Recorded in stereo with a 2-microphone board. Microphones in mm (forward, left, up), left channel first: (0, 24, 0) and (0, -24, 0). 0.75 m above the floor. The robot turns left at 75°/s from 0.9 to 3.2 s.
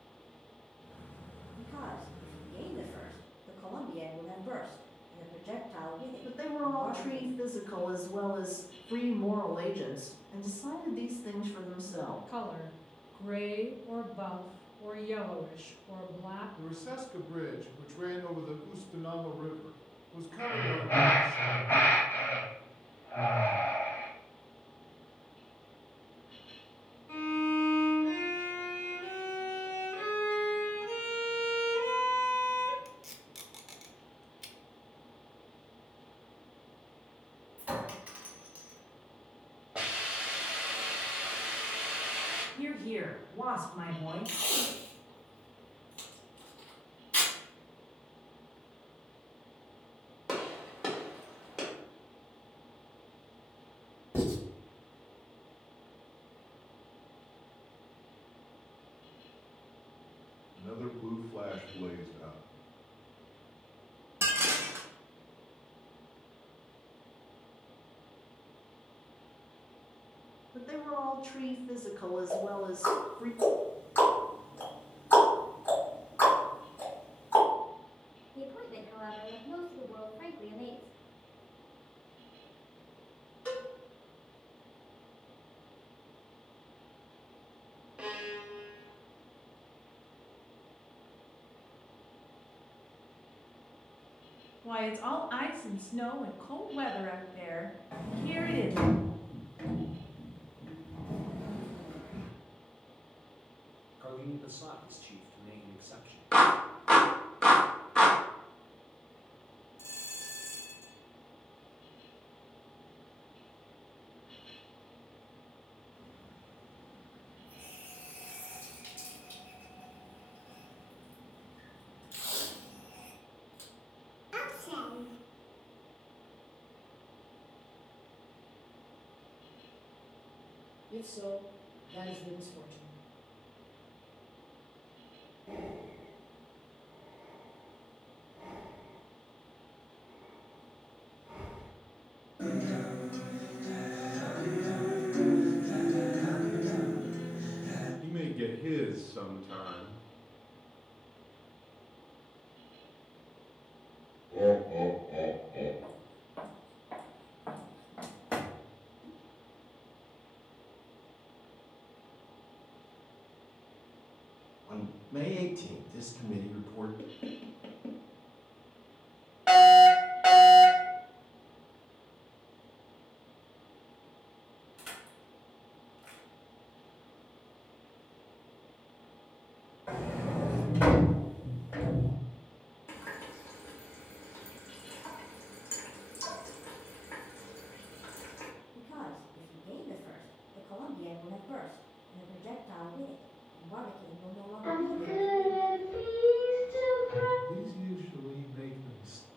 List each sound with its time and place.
1.6 s a woman speaking: 25° right (ahead or behind), 0.9 m; by 7.2 s 5° left (ahead or behind), 0.9 m
6.2 s a woman speaking: 30° left (ahead or behind), 1.1 m
12.3 s a woman speaking: 10° left (ahead or behind), 0.7 m
16.6 s a man speaking: 10° left (ahead or behind), 0.7 m
20.4 s breathing: 55° left (ahead or behind), 0.7 m
27.1 s a violin: 50° left (ahead or behind), 1.1 m
32.9 s tape being pulled: 5° right (ahead or behind), 0.5 m
37.6 s a clink: 30° right (ahead or behind), 0.8 m
39.8 s a hiss: 15° right (ahead or behind), 1.3 m
42.5 s a woman speaking: 30° left (ahead or behind), 1.5 m
44.2 s tape being pulled: 25° left (ahead or behind), 1.3 m
50.3 s a gunshot: 5° left (ahead or behind), 1.4 m
54.1 s writing: 55° left (ahead or behind), 1.8 m
60.6 s a man speaking: 15° left (ahead or behind), 1.6 m
64.2 s dishes clattering: 60° right (ahead or behind), 0.6 m
70.5 s a woman speaking: 20° left (ahead or behind), 0.6 m
72.3 s ticking: 40° left (ahead or behind), 1.7 m
78.3 s a woman speaking: 40° left (ahead or behind), 0.6 m
83.5 s a cowbell: 30° left (ahead or behind), 1.8 m
88.0 s a violin: 20° right (ahead or behind), 0.5 m
94.6 s a woman speaking: 30° left (ahead or behind), 0.7 m
97.9 s a sliding door: 25° left (ahead or behind), 0.9 m
104.0 s a man speaking: 40° right (ahead or behind), 0.9 m
106.3 s a clap: 20° left (ahead or behind), 0.7 m
109.8 s a bell: 65° left (ahead or behind), 0.6 m
115.9 s a running tap: 45° left (ahead or behind), 1.9 m
122.1 s tape being pulled: 55° left (ahead or behind), 1.3 m
124.3 s a child speaking: 5° right (ahead or behind), 0.6 m
130.9 s a man speaking: 40° left (ahead or behind), 1.1 m
135.5 s breathing: 20° right (ahead or behind), 0.5 m
142.4 s a guitar: 40° left (ahead or behind), 1.5 m
148.0 s a man speaking: 15° right (ahead or behind), 0.5 m
154.3 s laughter: 30° left (ahead or behind), 1.6 m
155.8 s footsteps: 30° left (ahead or behind), 0.9 m; by 158.5 s 25° left (ahead or behind), 1.5 m
159.0 s a whoosh: 5° left (ahead or behind), 1.8 m
164.7 s a man speaking: 40° left (ahead or behind), 0.7 m
167.0 s knocking: 40° left (ahead or behind), 0.6 m
169.5 s a fire alarm: 15° right (ahead or behind), 1.4 m
174.8 s crushing: centre (ahead or behind), 1.5 m
179.9 s a sliding door: 45° left (ahead or behind), 1.8 m
182.9 s a running tap: 55° left (ahead or behind), 1.0 m
188.8 s a woman speaking: 50° left (ahead or behind), 0.7 m
194.6 s singing: 50° left (ahead or behind), 1.4 m
197.4 s a man speaking: 10° right (ahead or behind), 1.8 m